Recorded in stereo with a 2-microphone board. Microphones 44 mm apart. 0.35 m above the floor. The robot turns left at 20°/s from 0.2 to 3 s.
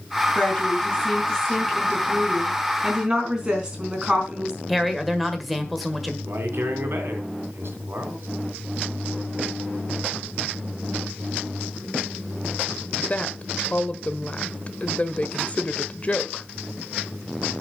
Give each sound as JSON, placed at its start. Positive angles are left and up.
{"t": 0.3, "sound": "a woman speaking", "azimuth_deg": 35, "distance_m": 4.0}
{"t": 4.7, "sound": "a woman speaking", "side_deg": 0, "distance_m": 1.6}
{"t": 6.3, "sound": "a man speaking", "side_deg": -65, "distance_m": 3.0}
{"t": 13.0, "sound": "a woman speaking", "side_deg": 30, "distance_m": 1.0}